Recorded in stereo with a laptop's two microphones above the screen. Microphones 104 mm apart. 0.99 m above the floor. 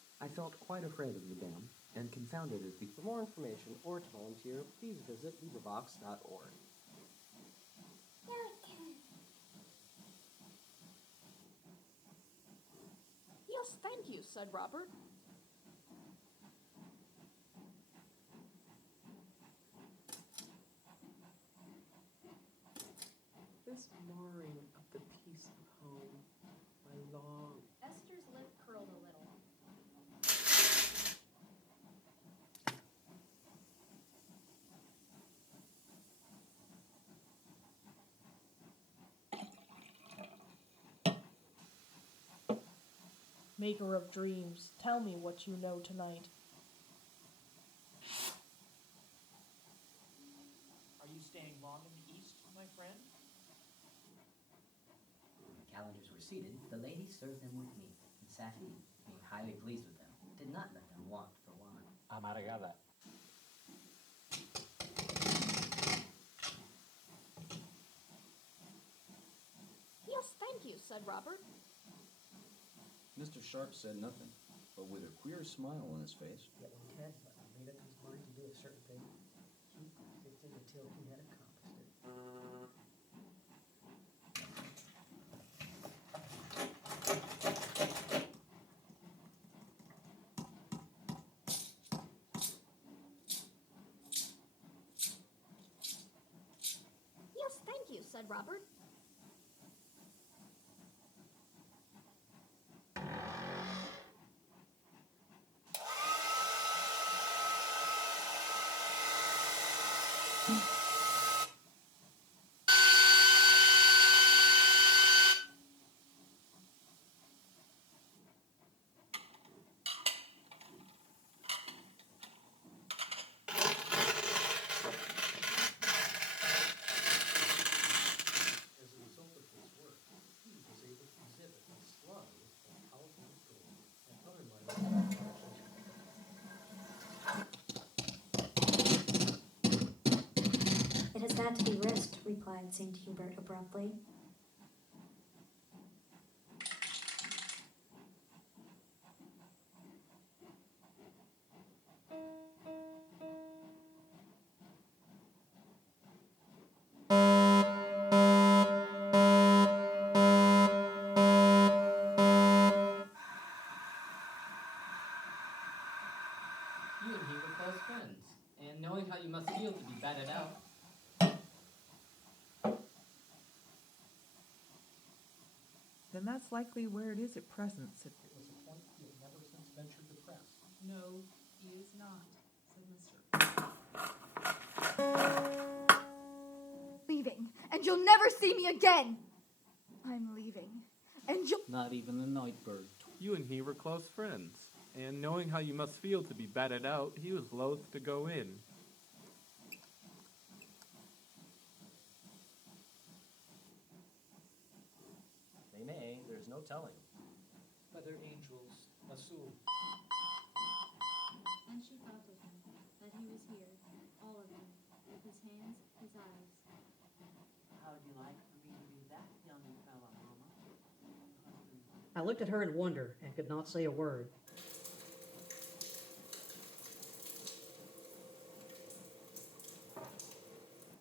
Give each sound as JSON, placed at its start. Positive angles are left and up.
{"t": 0.2, "sound": "a man speaking", "side_deg": -30, "distance_m": 1.2}
{"t": 3.0, "sound": "a man speaking", "side_deg": 5, "distance_m": 1.0}
{"t": 8.3, "sound": "a child speaking", "side_deg": -50, "distance_m": 2.5}
{"t": 13.5, "sound": "a woman speaking", "side_deg": 45, "distance_m": 0.7}
{"t": 20.1, "sound": "a camera shutter", "side_deg": -45, "distance_m": 3.0}
{"t": 23.7, "sound": "a woman speaking", "side_deg": -20, "distance_m": 2.0}
{"t": 27.8, "sound": "a woman speaking", "side_deg": -40, "distance_m": 5.5}
{"t": 30.2, "sound": "an explosion", "side_deg": -10, "distance_m": 1.2}
{"t": 32.5, "sound": "a splash", "side_deg": 5, "distance_m": 0.7}
{"t": 39.3, "sound": "a clink", "side_deg": -85, "distance_m": 0.5}
{"t": 43.6, "sound": "a woman speaking", "side_deg": 60, "distance_m": 1.0}
{"t": 48.0, "sound": "a whoosh", "side_deg": -60, "distance_m": 3.0}
{"t": 51.0, "sound": "a man speaking", "side_deg": -85, "distance_m": 3.5}
{"t": 55.5, "sound": "a man speaking", "side_deg": -40, "distance_m": 7.0}
{"t": 62.1, "sound": "a man speaking", "side_deg": -45, "distance_m": 0.9}
{"t": 64.3, "sound": "tape being pulled", "side_deg": -25, "distance_m": 4.0}
{"t": 70.1, "sound": "a woman speaking", "side_deg": 50, "distance_m": 0.6}
{"t": 73.2, "sound": "a man speaking", "side_deg": -70, "distance_m": 1.8}
{"t": 76.6, "sound": "a man speaking", "side_deg": -35, "distance_m": 5.5}
{"t": 82.0, "sound": "typing on a keyboard", "side_deg": -65, "distance_m": 2.5}
{"t": 84.3, "sound": "a zipper", "side_deg": -35, "distance_m": 5.0}
{"t": 88.3, "sound": "typing on a keyboard", "side_deg": -25, "distance_m": 5.5}
{"t": 91.5, "sound": "a dropped coin", "side_deg": -60, "distance_m": 5.0}
{"t": 97.3, "sound": "a woman speaking", "side_deg": 45, "distance_m": 0.6}
{"t": 103.0, "sound": "a cupboard door", "side_deg": -30, "distance_m": 2.5}
{"t": 105.7, "sound": "a hair dryer", "side_deg": -35, "distance_m": 1.3}
{"t": 110.5, "sound": "a gasp", "side_deg": -90, "distance_m": 0.6}
{"t": 112.7, "sound": "a drill", "side_deg": -50, "distance_m": 2.5}
{"t": 119.1, "sound": "dishes clattering", "side_deg": -75, "distance_m": 0.6}
{"t": 123.5, "sound": "tearing paper", "side_deg": -10, "distance_m": 1.2}
{"t": 128.8, "sound": "a man speaking", "side_deg": -45, "distance_m": 6.0}
{"t": 134.7, "sound": "a toilet flushing", "side_deg": -35, "distance_m": 1.2}
{"t": 137.5, "sound": "tape being pulled", "side_deg": -70, "distance_m": 2.5}
{"t": 141.1, "sound": "a woman speaking", "side_deg": -45, "distance_m": 5.0}
{"t": 146.6, "sound": "a rattle", "side_deg": -45, "distance_m": 5.0}
{"t": 152.1, "sound": "a piano", "side_deg": -80, "distance_m": 1.6}
{"t": 157.1, "sound": "a fire alarm", "side_deg": -40, "distance_m": 2.0}
{"t": 163.1, "sound": "breathing", "side_deg": -35, "distance_m": 5.0}
{"t": 167.0, "sound": "a man speaking", "side_deg": -50, "distance_m": 6.0}
{"t": 169.5, "sound": "a clink", "side_deg": -25, "distance_m": 4.5}
{"t": 176.1, "sound": "a woman speaking", "side_deg": 15, "distance_m": 0.7}
{"t": 178.2, "sound": "a man speaking", "side_deg": -30, "distance_m": 5.0}
{"t": 180.8, "sound": "a woman speaking", "side_deg": -60, "distance_m": 3.0}
{"t": 183.3, "sound": "scissors", "side_deg": -20, "distance_m": 0.8}
{"t": 185.0, "sound": "a guitar", "side_deg": 20, "distance_m": 0.8}
{"t": 187.1, "sound": "a shout", "side_deg": 25, "distance_m": 0.7}
{"t": 191.7, "sound": "a man speaking", "side_deg": -70, "distance_m": 1.3}
{"t": 193.2, "sound": "a man speaking", "side_deg": -20, "distance_m": 0.6}
{"t": 199.3, "sound": "a squeak", "side_deg": -30, "distance_m": 0.5}
{"t": 205.7, "sound": "a man speaking", "side_deg": -35, "distance_m": 1.3}
{"t": 207.9, "sound": "a man speaking", "side_deg": -45, "distance_m": 3.5}
{"t": 209.7, "sound": "an alarm clock", "side_deg": -45, "distance_m": 1.4}
{"t": 211.7, "sound": "a woman speaking", "side_deg": -45, "distance_m": 9.5}
{"t": 217.8, "sound": "a woman speaking", "side_deg": -45, "distance_m": 6.0}
{"t": 222.2, "sound": "a man speaking", "side_deg": -25, "distance_m": 0.9}
{"t": 224.5, "sound": "dripping", "side_deg": -65, "distance_m": 3.0}
{"t": 230.0, "sound": "a dropped coin", "side_deg": -40, "distance_m": 9.5}